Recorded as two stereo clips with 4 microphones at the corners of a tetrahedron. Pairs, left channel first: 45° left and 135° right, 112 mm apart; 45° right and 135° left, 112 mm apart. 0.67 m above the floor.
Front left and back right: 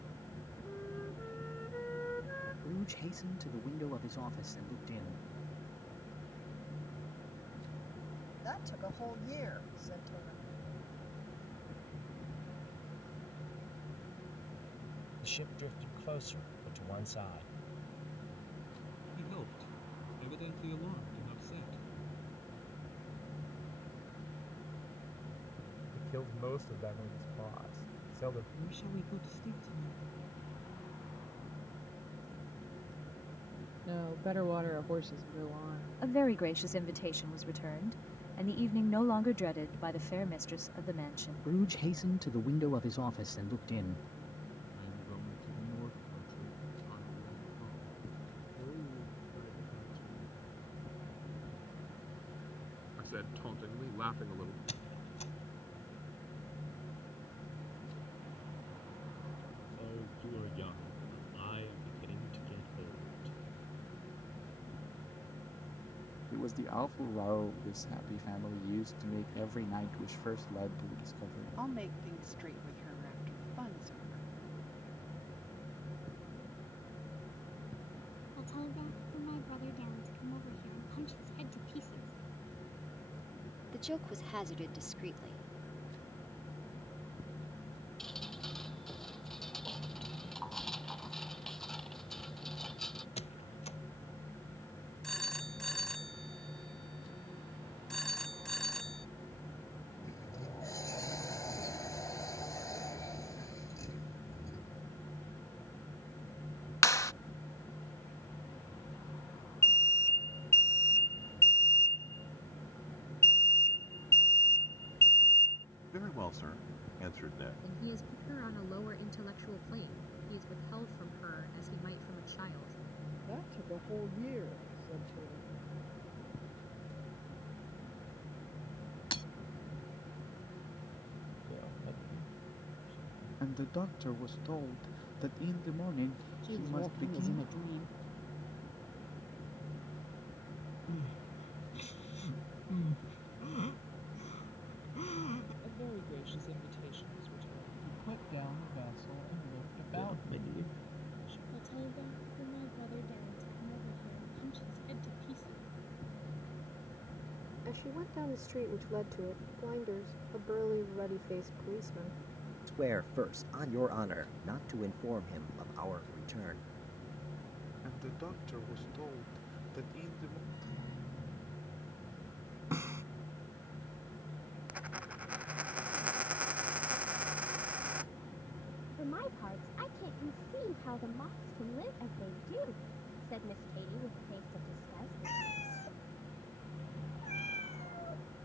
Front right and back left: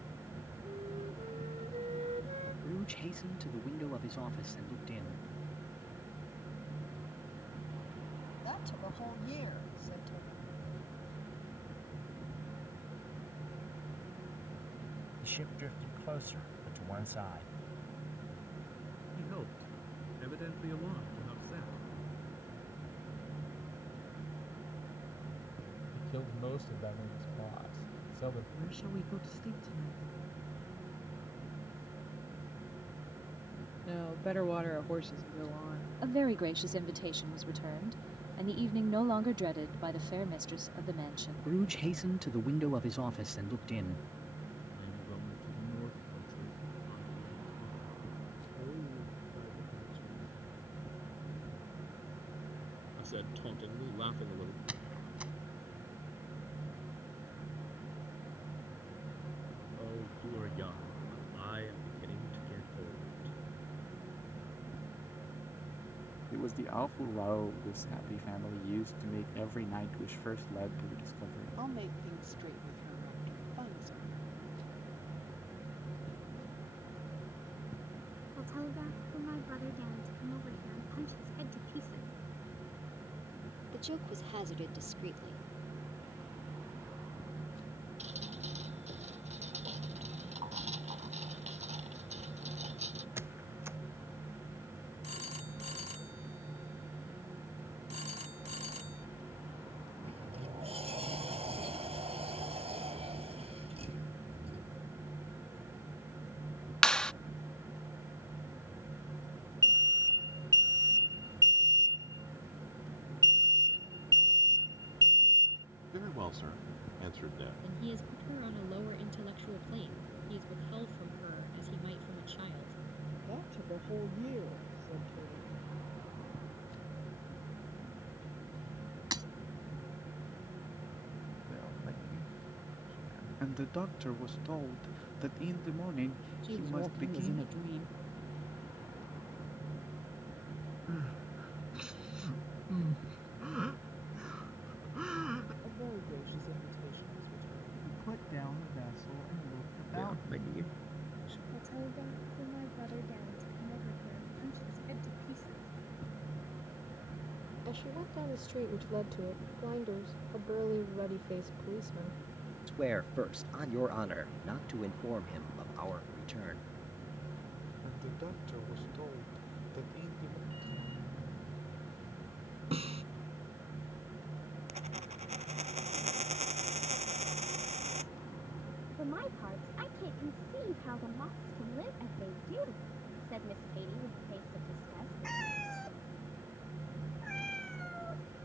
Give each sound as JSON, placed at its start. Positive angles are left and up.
{"t": 0.6, "sound": "a flute", "azimuth_deg": 120}
{"t": 2.6, "sound": "a man speaking", "azimuth_deg": 25}
{"t": 8.4, "sound": "a woman speaking", "azimuth_deg": -15}
{"t": 15.2, "sound": "a man speaking", "azimuth_deg": 65}
{"t": 19.2, "sound": "a man speaking", "azimuth_deg": 65}
{"t": 25.9, "sound": "a man speaking", "azimuth_deg": -20}
{"t": 28.6, "sound": "a woman speaking", "azimuth_deg": 40}
{"t": 33.9, "sound": "a woman speaking", "azimuth_deg": -130}
{"t": 36.0, "sound": "a woman speaking", "azimuth_deg": 105}
{"t": 41.5, "sound": "a man speaking", "azimuth_deg": 50}
{"t": 44.8, "sound": "a man speaking", "azimuth_deg": 0}
{"t": 48.5, "sound": "a man speaking", "azimuth_deg": 90}
{"t": 53.0, "sound": "a man speaking", "azimuth_deg": 150}
{"t": 54.7, "sound": "a squeak", "azimuth_deg": 55}
{"t": 59.8, "sound": "a man speaking", "azimuth_deg": 65}
{"t": 66.3, "sound": "a man speaking", "azimuth_deg": 10}
{"t": 71.5, "sound": "a woman speaking", "azimuth_deg": 145}
{"t": 78.4, "sound": "a woman speaking", "azimuth_deg": 65}
{"t": 83.7, "sound": "a woman speaking", "azimuth_deg": 140}
{"t": 88.0, "sound": "dripping", "azimuth_deg": 130}
{"t": 93.2, "sound": "a squeak", "azimuth_deg": 65}
{"t": 95.0, "sound": "a phone ringing", "azimuth_deg": 130}
{"t": 100.0, "sound": "a sliding door", "azimuth_deg": 105}
{"t": 106.8, "sound": "a clap", "azimuth_deg": 30}
{"t": 109.6, "sound": "an alarm", "azimuth_deg": 105}
{"t": 115.9, "sound": "a man speaking", "azimuth_deg": 105}
{"t": 117.6, "sound": "a woman speaking", "azimuth_deg": 105}
{"t": 123.3, "sound": "a woman speaking", "azimuth_deg": 150}
{"t": 129.1, "sound": "breaking glass", "azimuth_deg": 85}
{"t": 131.5, "sound": "a man speaking", "azimuth_deg": 60}
{"t": 133.4, "sound": "a man speaking", "azimuth_deg": 55}
{"t": 136.4, "sound": "a woman speaking", "azimuth_deg": 95}
{"t": 140.9, "sound": "crying", "azimuth_deg": 50}
{"t": 145.6, "sound": "a woman speaking", "azimuth_deg": 70}
{"t": 147.8, "sound": "a woman speaking", "azimuth_deg": 15}
{"t": 149.9, "sound": "a man speaking", "azimuth_deg": 45}
{"t": 151.5, "sound": "a woman speaking", "azimuth_deg": 70}
{"t": 157.7, "sound": "a woman speaking", "azimuth_deg": 165}
{"t": 162.7, "sound": "a man speaking", "azimuth_deg": -155}
{"t": 167.8, "sound": "a man speaking", "azimuth_deg": 130}
{"t": 170.5, "sound": "a microwave", "azimuth_deg": 100}
{"t": 172.7, "sound": "a snare drum", "azimuth_deg": 160}
{"t": 174.7, "sound": "a dropped coin", "azimuth_deg": 150}
{"t": 179.0, "sound": "a woman speaking", "azimuth_deg": 85}
{"t": 185.2, "sound": "a cat meowing", "azimuth_deg": 40}